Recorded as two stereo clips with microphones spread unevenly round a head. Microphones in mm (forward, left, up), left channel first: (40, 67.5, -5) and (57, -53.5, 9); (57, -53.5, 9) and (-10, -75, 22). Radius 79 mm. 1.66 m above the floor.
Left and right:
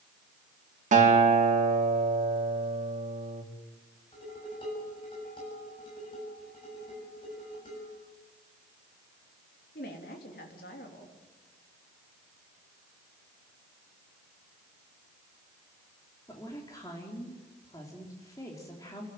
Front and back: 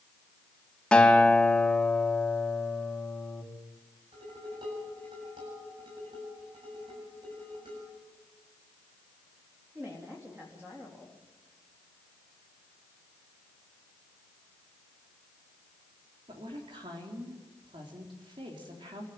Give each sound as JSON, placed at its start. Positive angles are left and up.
{"t": 0.9, "sound": "a guitar", "azimuth_deg": -60, "distance_m": 2.5}
{"t": 4.1, "sound": "dishes clattering", "azimuth_deg": 160, "distance_m": 7.5}
{"t": 9.8, "sound": "a woman speaking", "azimuth_deg": 120, "distance_m": 3.0}
{"t": 16.3, "sound": "a woman speaking", "azimuth_deg": 170, "distance_m": 3.0}